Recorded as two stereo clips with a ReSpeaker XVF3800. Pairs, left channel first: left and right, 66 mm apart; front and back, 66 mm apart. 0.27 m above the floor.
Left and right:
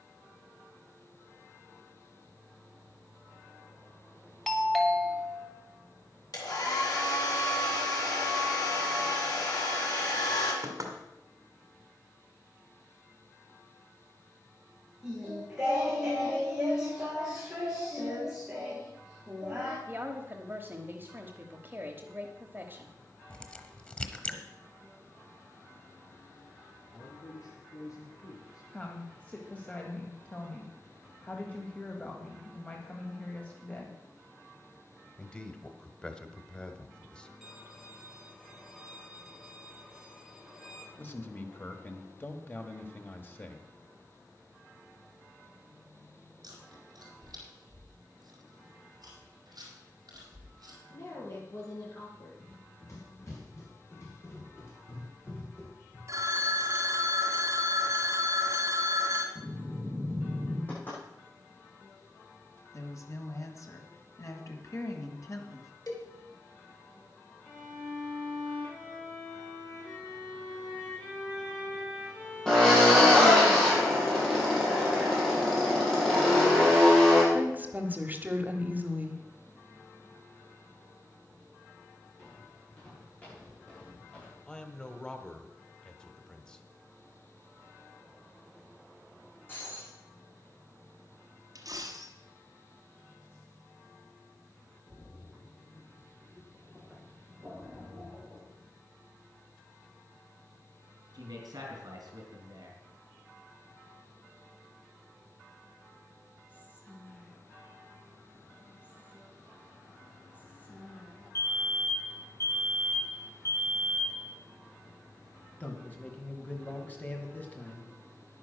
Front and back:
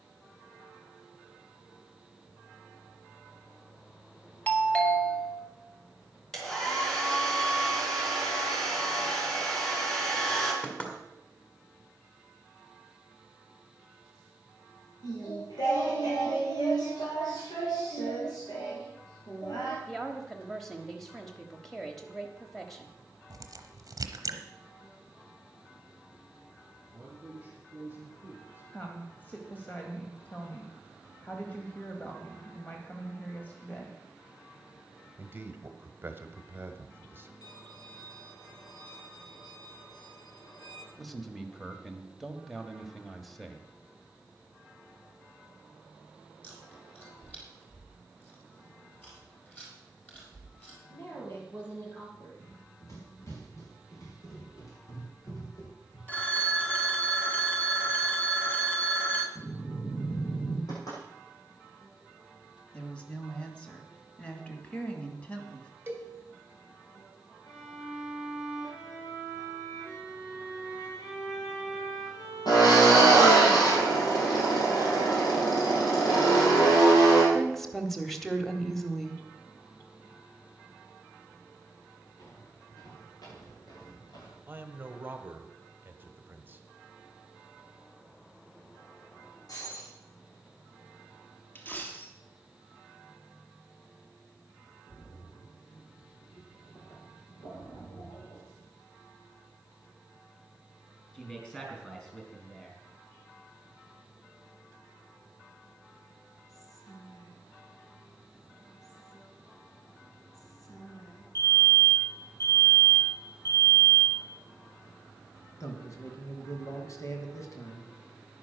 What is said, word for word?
Okay, yes, pastresses say. What? The art of conversing these French people carry to great perfection. Come, sit beside me. Tell me, how did you hear about me and my coming here yesterday? Indeed, what could better prepare them for this? Listen to me, Kirk, and don't doubt anything I say. Merriwick was in an awkward. There was no answer, and after peering intently, Frank Spencer stirred uneasily. I am no robber, answered the prince. Do you make sacrifice with him there? Duncan's making him good log to stay of it this time.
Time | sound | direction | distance
4.5 | a doorbell | 5° left | 1.4 m
6.3 | a hair dryer | 80° left | 3.5 m
10.6 | knocking | 70° right | 2 m
15.0 | singing | 10° right | 5 m
19.9 | a woman speaking | 85° right | 1.0 m
23.3 | a crack | 160° left | 1.0 m
26.9 | a man speaking | 120° left | 3 m
28.7 | a woman speaking | 35° left | 1.7 m
35.2 | a man speaking | 155° left | 1.1 m
37.4 | a violin | 5° right | 2 m
41.0 | a man speaking | 85° left | 1.3 m
46.4 | chewing | 70° right | 4.5 m
50.9 | a woman speaking | 50° left | 6 m
52.4 | running footsteps | 45° left | 5.5 m
56.1 | a phone ringing | 65° right | 1.7 m
59.4 | breathing | 40° right | 1.9 m
60.7 | knocking | 25° left | 7.5 m
62.7 | a woman speaking | 65° left | 1.9 m
65.9 | a cowbell | 120° left | 2.0 m
67.5 | a violin | 25° left | 4 m
72.5 | a drill | 5° left | 5 m
77.3 | a woman speaking | 80° right | 1.3 m
82.2 | footsteps | 25° left | 7 m
84.5 | a man speaking | 155° left | 1.0 m
89.5 | breaking glass | 30° left | 8 m
91.5 | a dropped coin | 65° right | 1.6 m
94.9 | a splash | 5° right | 6.5 m
101.1 | a man speaking | 75° right | 4 m
106.5 | whispering | 25° left | 3 m
111.3 | a fire alarm | 45° left | 6.5 m
115.6 | a man speaking | 25° left | 2 m